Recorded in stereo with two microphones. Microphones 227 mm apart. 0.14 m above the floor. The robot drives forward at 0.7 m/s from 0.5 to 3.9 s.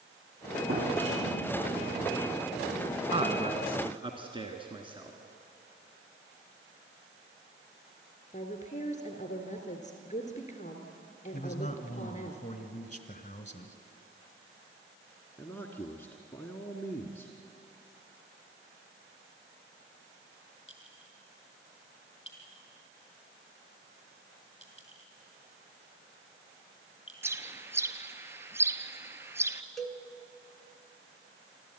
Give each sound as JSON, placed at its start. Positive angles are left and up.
{"t": 0.7, "sound": "a drawer", "side_deg": -75, "distance_m": 7.0}
{"t": 3.1, "sound": "a man speaking", "side_deg": -25, "distance_m": 1.2}
{"t": 8.3, "sound": "a woman speaking", "side_deg": 30, "distance_m": 1.8}
{"t": 11.3, "sound": "a man speaking", "side_deg": 35, "distance_m": 1.6}
{"t": 15.4, "sound": "a man speaking", "side_deg": 10, "distance_m": 1.3}
{"t": 20.7, "sound": "a clink", "side_deg": 55, "distance_m": 3.5}
{"t": 27.2, "sound": "a bird", "side_deg": -10, "distance_m": 0.6}
{"t": 29.8, "sound": "a cowbell", "side_deg": 0, "distance_m": 0.7}